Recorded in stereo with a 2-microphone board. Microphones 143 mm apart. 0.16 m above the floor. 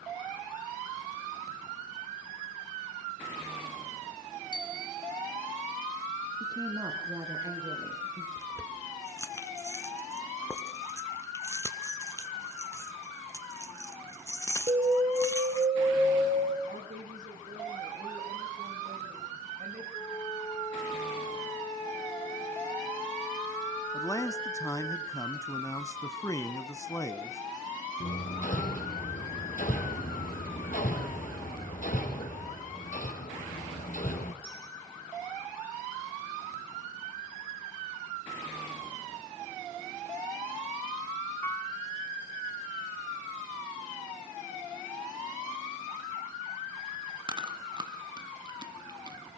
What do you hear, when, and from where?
4.5 s a bicycle bell: 30° left (ahead or behind), 4 m
6.4 s a woman speaking: 25° right (ahead or behind), 3.5 m
8.4 s keys jangling: 20° left (ahead or behind), 1.1 m
14.7 s an alarm: 40° right (ahead or behind), 1.8 m
16.7 s a woman speaking: 70° right (ahead or behind), 8 m
19.9 s a flute: 30° left (ahead or behind), 4 m
23.9 s a man speaking: 20° left (ahead or behind), 1.0 m
28.0 s hammering: 70° left (ahead or behind), 3 m
34.4 s a bell: 5° left (ahead or behind), 8.5 m
41.4 s a piano: 15° left (ahead or behind), 1.9 m
47.3 s chewing: 30° right (ahead or behind), 1.6 m